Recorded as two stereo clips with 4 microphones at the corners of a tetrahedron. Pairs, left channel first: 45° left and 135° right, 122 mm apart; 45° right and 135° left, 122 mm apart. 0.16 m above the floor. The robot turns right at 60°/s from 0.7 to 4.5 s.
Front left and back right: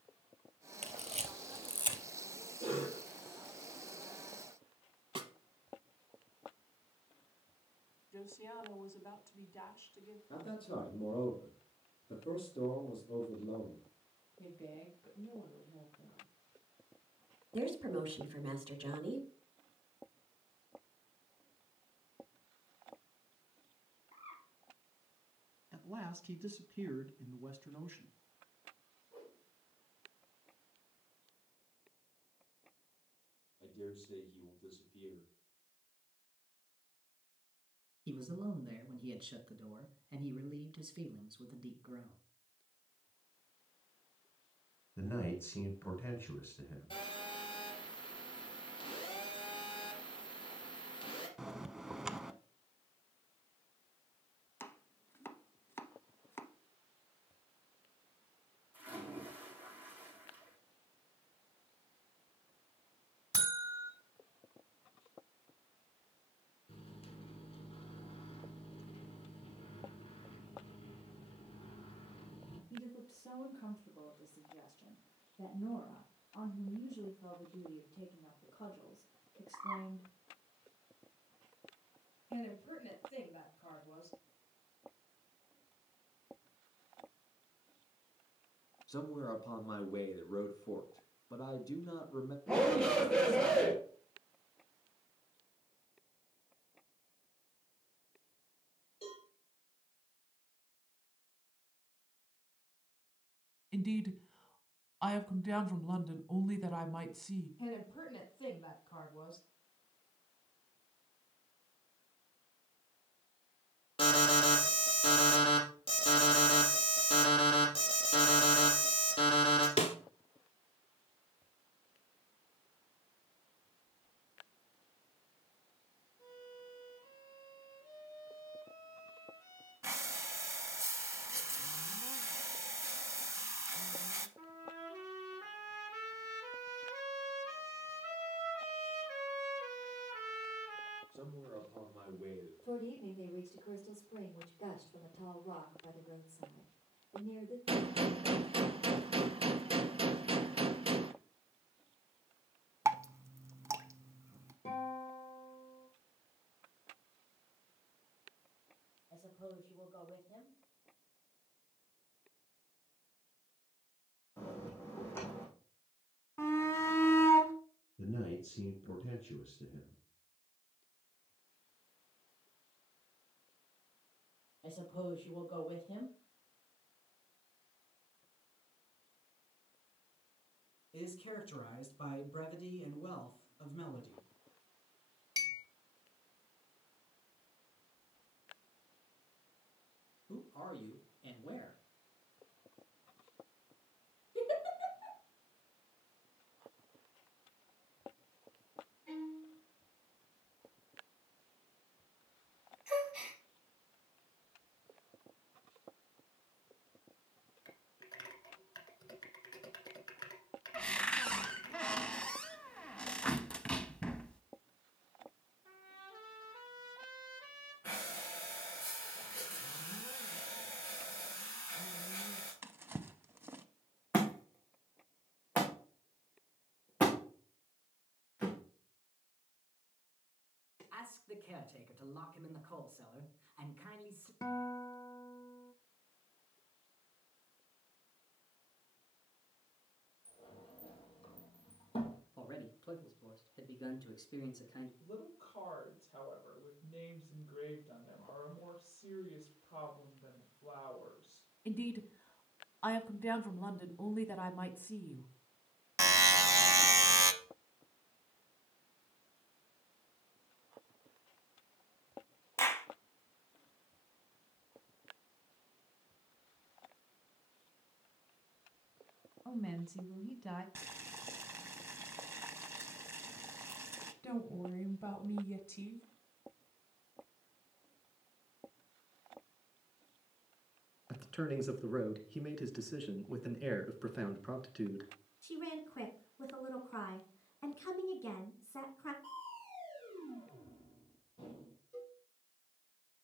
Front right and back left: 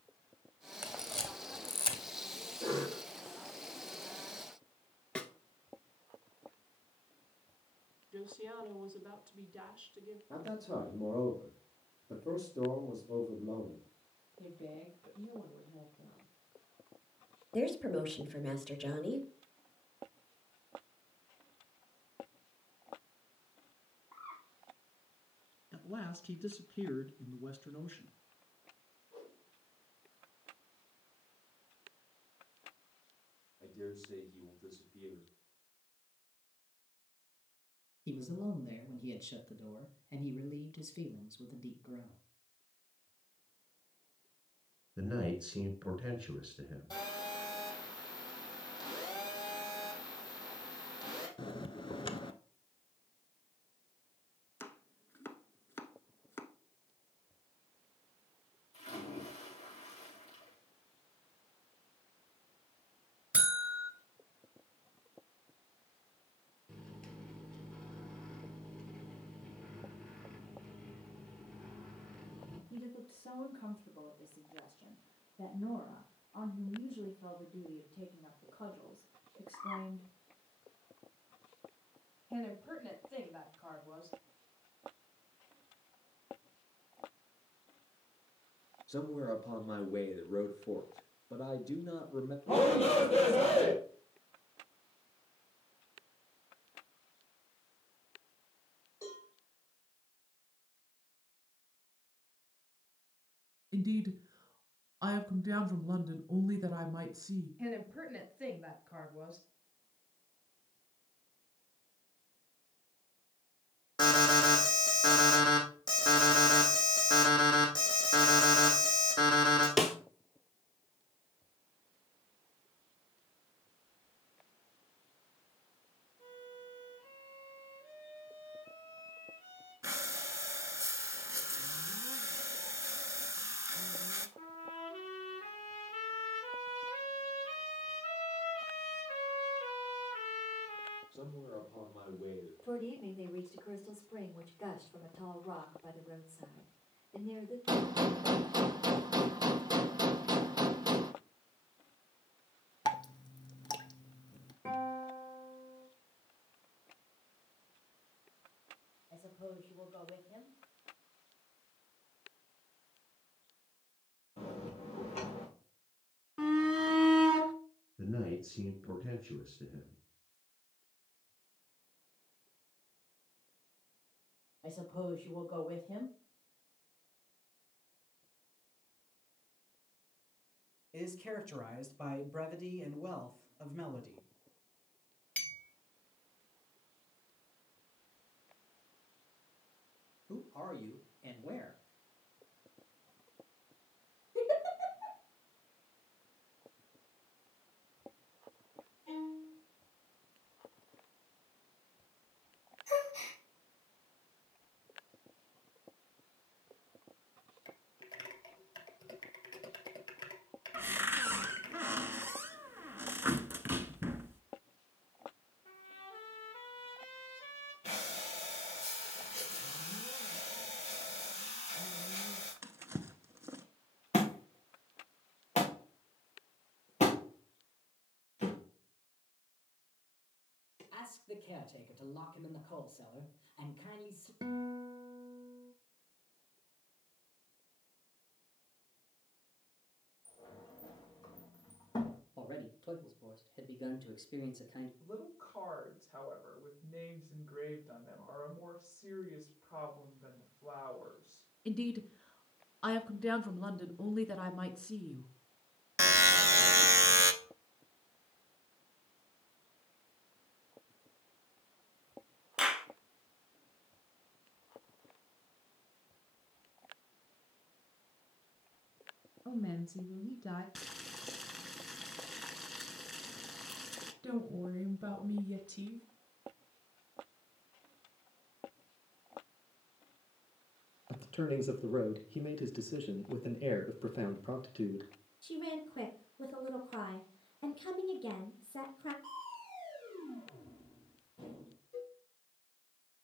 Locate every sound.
0.8 s a camera shutter: 150° right, 1.2 m; by 2.0 s 80° right, 1.2 m
2.6 s a cough: 175° right, 4.5 m; by 3.0 s 145° right, 4.5 m
5.2 s a snare drum: 120° right, 0.8 m
8.1 s a woman speaking: 70° left, 1.3 m
10.3 s a man speaking: 10° left, 3 m
14.4 s a woman speaking: 15° right, 4 m
17.5 s a woman speaking: 130° right, 1.7 m
24.1 s a bird: 30° left, 1.8 m
25.7 s a man speaking: 85° right, 1.2 m
29.1 s a whoosh: 15° right, 6 m
33.6 s a man speaking: 10° left, 4.5 m
38.1 s a man speaking: 100° right, 2.5 m
45.0 s a man speaking: 70° left, 1.7 m
46.9 s a phone buzzing: 5° left, 3 m
51.4 s a bell: 50° right, 0.6 m
54.6 s chopping: straight ahead, 0.7 m
58.7 s a splash: 60° right, 3.5 m
63.3 s a buzzer: 160° right, 2.0 m
66.7 s a microwave: 40° left, 1.7 m
72.7 s a woman speaking: 15° right, 6 m
79.5 s a bird: 95° right, 1.5 m
82.3 s a woman speaking: 35° left, 3.5 m
88.9 s a man speaking: straight ahead, 1.7 m
92.5 s a shout: 35° right, 3 m
99.0 s a cowbell: 15° left, 5 m
103.7 s a woman speaking: 130° left, 1.3 m
107.6 s a woman speaking: 60° left, 1.9 m
114.0 s an alarm: 5° left, 3.5 m
119.8 s a snare drum: 45° left, 1.2 m
126.2 s a violin: 10° right, 6 m
129.8 s breathing: 175° left, 0.7 m
134.4 s a trumpet: 70° right, 4.5 m
141.1 s a man speaking: 70° right, 3 m
142.6 s a woman speaking: 15° left, 6.5 m
147.7 s a gunshot: 170° right, 0.5 m
152.8 s dripping: 75° right, 0.5 m
154.7 s a guitar: 25° left, 3 m
159.1 s a woman speaking: 15° right, 6.5 m
164.4 s a bell: 25° right, 3.5 m
166.4 s a shout: 65° left, 1.4 m
168.0 s a man speaking: 40° left, 5 m
174.6 s a woman speaking: straight ahead, 5.5 m
180.9 s a man speaking: 40° left, 2.5 m
185.4 s a clink: 110° right, 1.2 m
190.3 s a man speaking: 15° left, 2 m
194.3 s a giggle: 15° left, 2.5 m
199.1 s a violin: 40° right, 3 m
202.9 s a gasp: 50° right, 4.5 m
207.7 s typing on a keyboard: straight ahead, 1.3 m
210.7 s a cupboard door: 110° left, 0.6 m
215.7 s a trumpet: 80° right, 2.5 m
217.8 s breathing: 30° right, 4.5 m
222.6 s a drawer: 170° left, 0.6 m
224.1 s a thud: 35° right, 3 m
230.9 s a man speaking: 65° right, 2.5 m
234.4 s a guitar: 100° left, 0.5 m
240.2 s a sliding door: 10° left, 1.5 m
242.4 s a man speaking: straight ahead, 2.5 m
245.0 s a woman speaking: 20° left, 6 m
251.7 s a woman speaking: 20° left, 1.0 m
256.0 s a buzzer: straight behind, 0.8 m
262.6 s a clap: 60° left, 0.8 m
269.4 s a woman speaking: 40° right, 1.1 m
270.8 s boiling: 135° right, 0.7 m
274.2 s a woman speaking: 80° left, 1.7 m
281.1 s a man speaking: 45° right, 2 m
285.4 s a woman speaking: 15° right, 2.5 m
289.2 s crushing: straight ahead, 4.5 m
291.9 s a cowbell: 30° right, 4.5 m